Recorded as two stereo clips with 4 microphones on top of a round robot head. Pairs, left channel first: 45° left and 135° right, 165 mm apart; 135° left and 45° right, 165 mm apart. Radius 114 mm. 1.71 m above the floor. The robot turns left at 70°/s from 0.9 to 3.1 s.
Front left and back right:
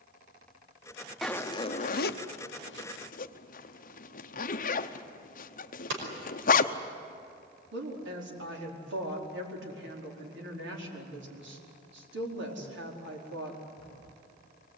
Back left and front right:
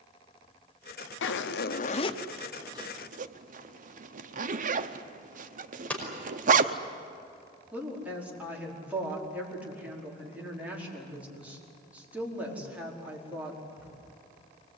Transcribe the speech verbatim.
Little as I had thought ever to handle an international business, still less had I thought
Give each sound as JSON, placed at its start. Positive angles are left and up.
{"t": 1.2, "sound": "a zipper", "azimuth_deg": 130, "distance_m": 0.8}
{"t": 5.9, "sound": "hammering", "azimuth_deg": -140, "distance_m": 5.0}
{"t": 7.7, "sound": "a woman speaking", "azimuth_deg": -125, "distance_m": 4.5}
{"t": 13.8, "sound": "writing", "azimuth_deg": -125, "distance_m": 6.0}